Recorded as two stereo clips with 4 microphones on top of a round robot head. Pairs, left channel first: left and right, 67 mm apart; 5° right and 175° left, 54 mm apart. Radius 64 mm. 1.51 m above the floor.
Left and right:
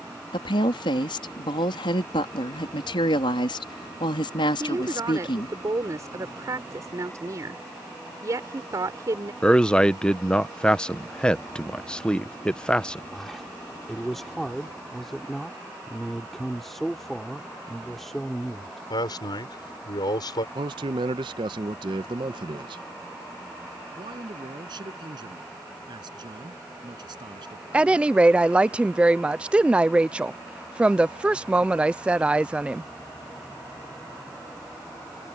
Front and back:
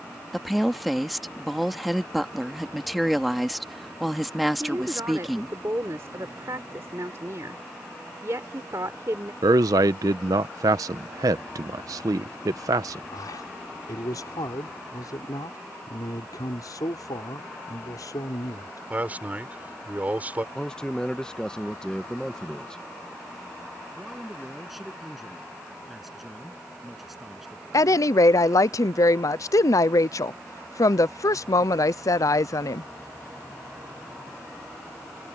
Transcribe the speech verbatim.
A pale-faced, bald-headed butler had materialized while his master was speaking. With the boldness of a practiced mountaineer. Yet he thought he had... Hers I did not fasten head to my sleeve. It fastened. It was hard, was it not? And we had come so far and were so near. Last night, we all slept... Close to the men are discussing what day of the month it is. Why in the world should it injure me? Asked John, much astonished. At any rate, I liked him very much, didn't I, Rachel? From the first moment I set eyes on him.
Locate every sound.
0.3 s a woman speaking: 85° left
4.6 s a woman speaking: 135° right
9.4 s a man speaking: 165° left
13.1 s a man speaking: straight ahead
18.9 s a man speaking: 110° left
20.6 s a man speaking: 85° right
23.9 s a man speaking: 100° right
27.7 s a woman speaking: 15° right